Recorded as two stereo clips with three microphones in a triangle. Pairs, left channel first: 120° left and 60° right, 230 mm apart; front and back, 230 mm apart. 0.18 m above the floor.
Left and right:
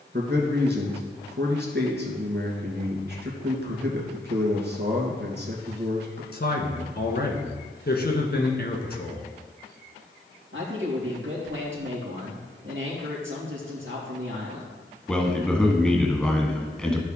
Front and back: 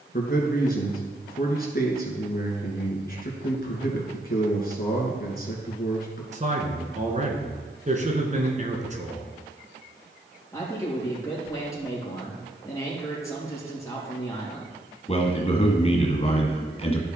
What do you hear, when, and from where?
0.1 s a man speaking: 35° right, 2.5 m
6.3 s a man speaking: 135° left, 1.7 m
10.5 s a man speaking: 75° right, 3.5 m
15.1 s a man speaking: 35° left, 1.5 m